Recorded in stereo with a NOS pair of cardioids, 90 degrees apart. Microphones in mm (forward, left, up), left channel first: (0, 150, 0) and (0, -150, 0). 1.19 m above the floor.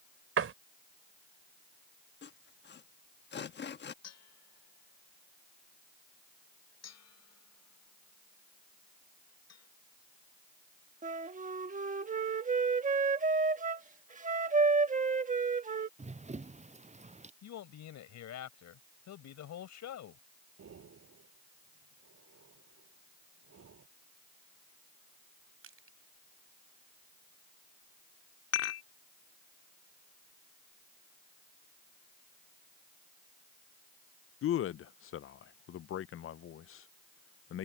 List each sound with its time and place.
0.4 s a door slam: 45° right
2.2 s sawing: 40° left
4.0 s a bell: 60° left
11.0 s a flute: 25° right
16.0 s running footsteps: 25° right
17.4 s a man speaking: 70° left
20.6 s breathing: 50° right
25.6 s crushing: 50° right
28.5 s dishes clattering: 55° left
34.4 s a man speaking: 45° left